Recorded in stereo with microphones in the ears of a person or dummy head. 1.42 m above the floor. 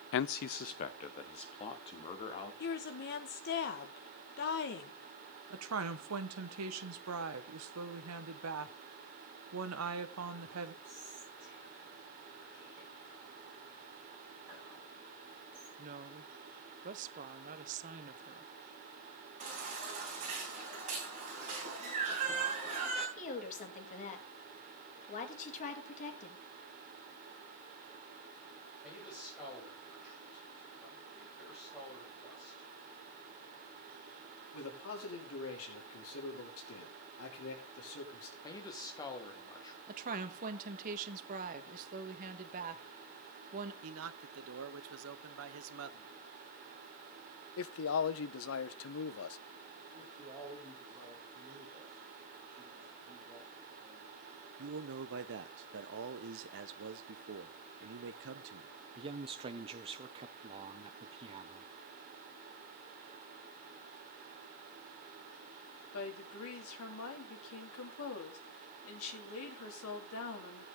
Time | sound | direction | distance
0.1 | a man speaking | 55° left (ahead or behind) | 0.5 m
2.6 | a woman speaking | 55° left (ahead or behind) | 1.7 m
5.5 | a woman speaking | 80° right | 0.9 m
10.8 | whispering | 10° right (ahead or behind) | 9 m
15.8 | a woman speaking | 40° right (ahead or behind) | 0.7 m
19.4 | a baby crying | 35° right (ahead or behind) | 3.5 m
23.2 | a woman speaking | 45° left (ahead or behind) | 2 m
28.8 | a man speaking | centre (ahead or behind) | 8 m
34.5 | a man speaking | 80° left | 3 m
38.4 | a man speaking | 20° left (ahead or behind) | 1.9 m
39.9 | a woman speaking | 45° right (ahead or behind) | 1.3 m
43.8 | a man speaking | 70° right (ahead or behind) | 0.9 m
47.6 | a man speaking | 80° left | 0.9 m
49.9 | a man speaking | 20° right (ahead or behind) | 3.5 m
54.6 | a man speaking | 65° right (ahead or behind) | 0.6 m
59.0 | a man speaking | 30° right (ahead or behind) | 0.6 m
65.9 | a woman speaking | 80° left | 2.5 m